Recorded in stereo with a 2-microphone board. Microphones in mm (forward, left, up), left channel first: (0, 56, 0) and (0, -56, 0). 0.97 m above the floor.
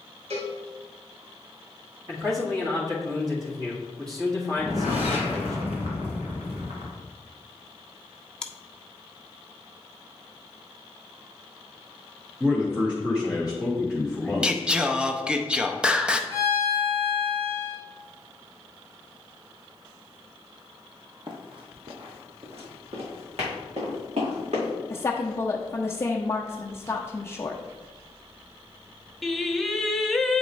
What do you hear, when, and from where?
0.3 s a cowbell: 75° right (ahead or behind), 1.5 m
2.1 s a man speaking: 40° right (ahead or behind), 2.0 m
4.6 s a whoosh: 70° right (ahead or behind), 2 m
8.4 s chewing: 10° left (ahead or behind), 0.5 m
12.4 s a man speaking: 10° right (ahead or behind), 1.1 m
14.4 s singing: 10° right (ahead or behind), 0.5 m
16.3 s a violin: 65° right (ahead or behind), 1.4 m
21.3 s running footsteps: 45° right (ahead or behind), 1.4 m; by 24.7 s 80° right, 5 m
24.9 s a woman speaking: 25° left (ahead or behind), 0.6 m
29.2 s singing: centre (ahead or behind), 0.6 m